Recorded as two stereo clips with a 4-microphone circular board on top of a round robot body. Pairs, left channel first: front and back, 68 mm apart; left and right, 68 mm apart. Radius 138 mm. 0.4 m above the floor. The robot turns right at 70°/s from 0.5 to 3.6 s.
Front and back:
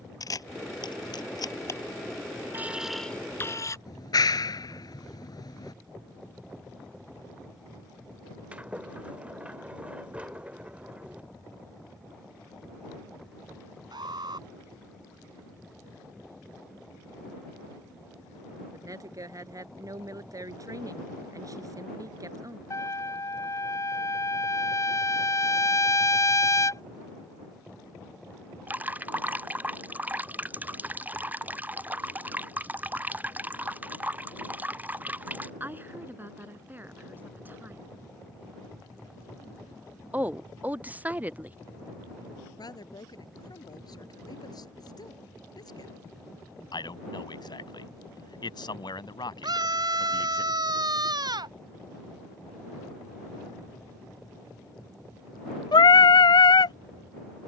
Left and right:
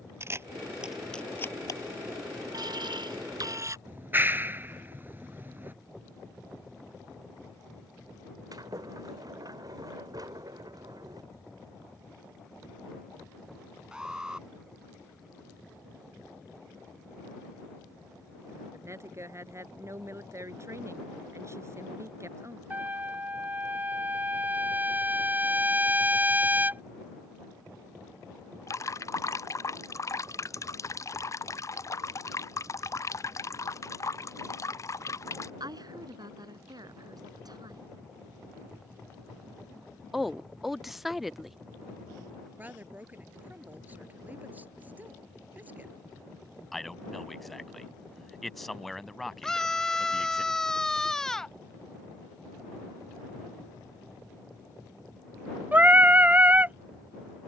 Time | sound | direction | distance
0.2 | a camera shutter | 35° right | ?
2.5 | an alarm | 120° right | ?
3.9 | a clap | 25° right | ?
8.5 | a sliding door | 110° right | ?
13.9 | an alarm | 170° right | ?
18.7 | a woman speaking | 140° right | ?
22.7 | a trumpet | 30° right | ?
28.7 | dripping | 120° left | ?
35.6 | a woman speaking | 115° right | ?
40.1 | a woman speaking | 170° right | ?
42.6 | a woman speaking | 25° right | ?
46.7 | a man speaking | straight ahead | ?
49.4 | a scream | 175° left | ?
55.7 | singing | 20° right | ?